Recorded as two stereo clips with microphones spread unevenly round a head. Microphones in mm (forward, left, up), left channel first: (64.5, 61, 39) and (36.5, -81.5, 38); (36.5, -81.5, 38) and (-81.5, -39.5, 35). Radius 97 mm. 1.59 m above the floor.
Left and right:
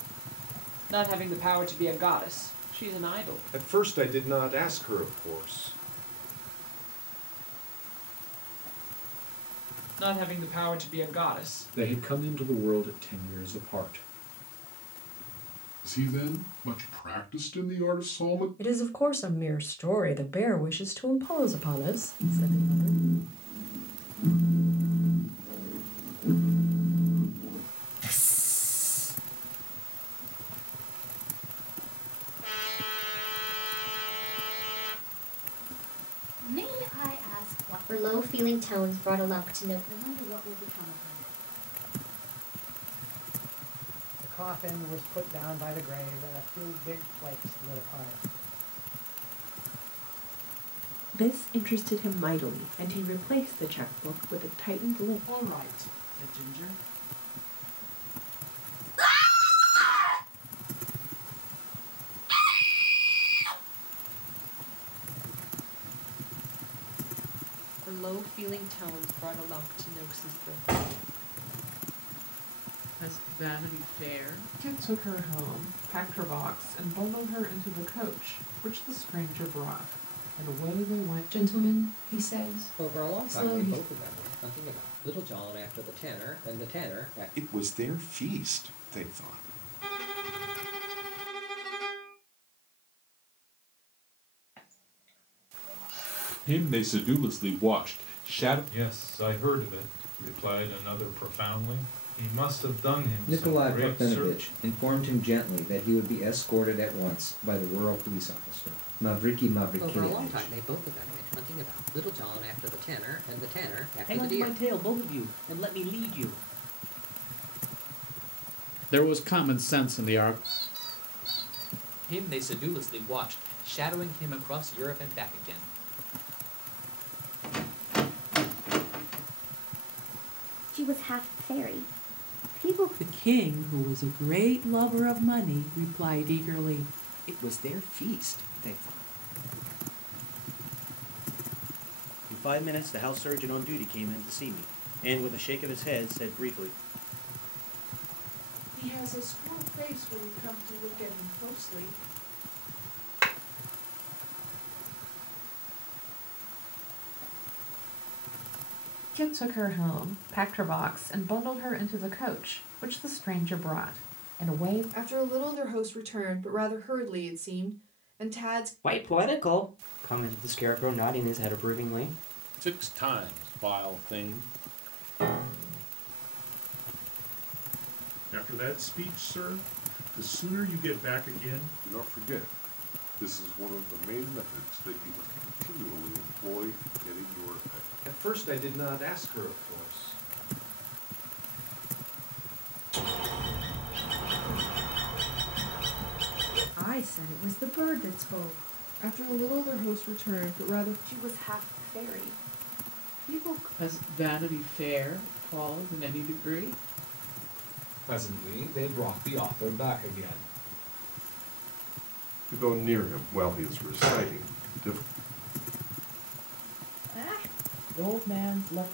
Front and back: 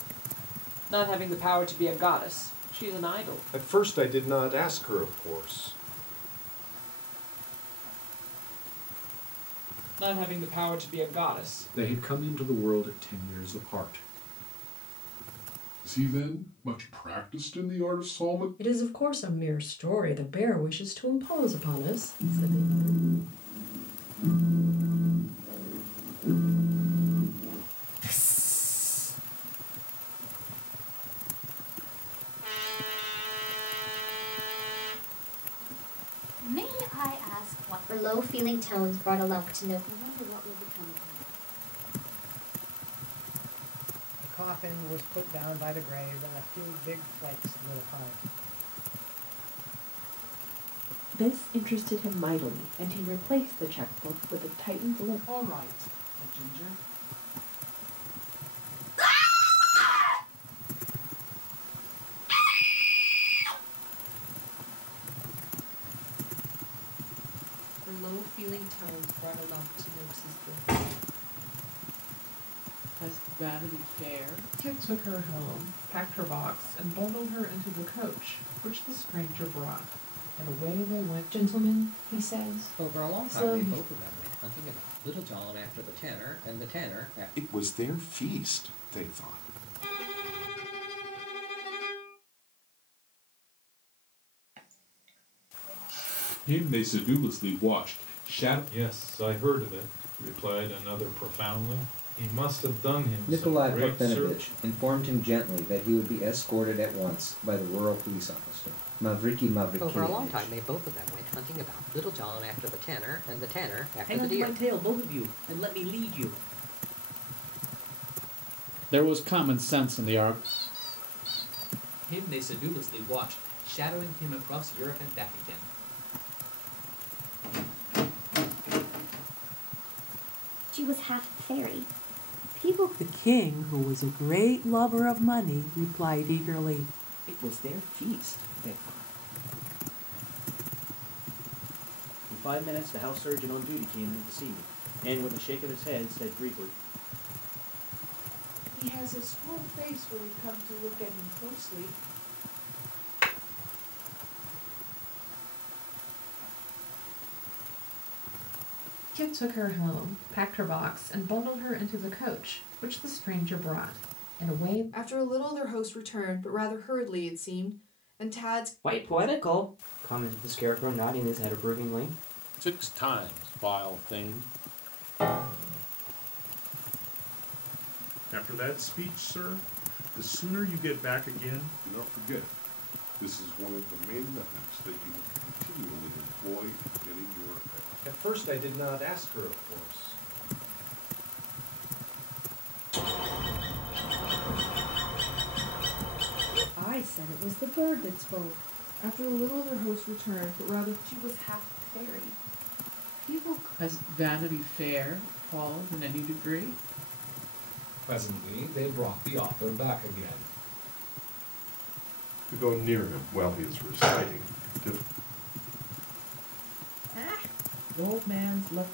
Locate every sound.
0.9 s a woman speaking: 70° right, 0.8 m
3.5 s a man speaking: 70° right, 1.3 m
10.0 s a woman speaking: 105° left, 1.3 m
11.8 s a man speaking: 75° right, 2 m
15.8 s a man speaking: 75° left, 1.0 m
18.6 s a woman speaking: 5° left, 1.2 m
22.2 s a phone buzzing: 65° left, 1.0 m
28.0 s a hiss: 10° right, 1.6 m
32.4 s a trumpet: 75° left, 1.6 m
36.4 s a woman speaking: 85° right, 1.3 m
37.9 s a woman speaking: 50° right, 2.0 m
39.9 s a woman speaking: 110° left, 1.2 m
44.2 s a man speaking: 165° left, 0.7 m
51.1 s a woman speaking: 90° left, 1.0 m
55.3 s a woman speaking: 60° left, 1.5 m
59.0 s a scream: 45° right, 2 m
62.3 s a scream: 45° right, 1.2 m
67.9 s a woman speaking: 5° right, 1.0 m
70.7 s a door slam: 45° right, 2.5 m
73.0 s a woman speaking: 95° left, 0.7 m
74.6 s a woman speaking: 30° right, 2 m
81.3 s a woman speaking: 60° left, 1.3 m
82.8 s a man speaking: 135° left, 1.3 m
87.4 s a woman speaking: 65° right, 0.9 m
89.8 s a violin: 10° right, 1.1 m
94.6 s a running tap: 160° left, 1.0 m
96.5 s a man speaking: 10° right, 0.7 m
98.7 s a man speaking: 95° left, 1.9 m
103.3 s a man speaking: 80° left, 0.7 m
109.8 s a man speaking: 95° right, 0.7 m
114.1 s a man speaking: 130° left, 0.8 m
118.9 s a man speaking: 110° left, 0.5 m
120.4 s a squeak: 35° right, 2.5 m
122.1 s a man speaking: 10° right, 1.3 m
127.4 s a rattle: 5° right, 0.7 m
130.7 s a woman speaking: straight behind, 0.5 m
133.0 s a woman speaking: 90° right, 0.6 m
137.3 s a woman speaking: 60° left, 0.7 m
142.3 s a man speaking: 45° left, 0.6 m
148.8 s a woman speaking: 90° left, 1.9 m
153.2 s a clap: 30° right, 1.8 m
159.2 s a woman speaking: straight ahead, 1.3 m
164.9 s a woman speaking: 60° right, 1.6 m
168.8 s a man speaking: 40° left, 1.0 m
172.6 s a man speaking: 65° right, 0.9 m
175.2 s a piano: 105° right, 0.9 m
178.3 s a man speaking: 85° right, 1.8 m
181.8 s a man speaking: 10° left, 0.9 m
188.1 s a man speaking: 115° left, 1.5 m
192.9 s a bird: 60° right, 2 m
196.8 s a woman speaking: 100° left, 0.9 m
199.0 s a woman speaking: 75° left, 0.7 m
201.1 s a woman speaking: 25° right, 1.4 m
203.8 s a woman speaking: 135° left, 1.2 m
208.1 s a man speaking: 125° left, 1.4 m
212.5 s a man speaking: 25° right, 2 m
214.0 s a gunshot: 100° right, 0.9 m
217.1 s a woman speaking: 145° left, 1.1 m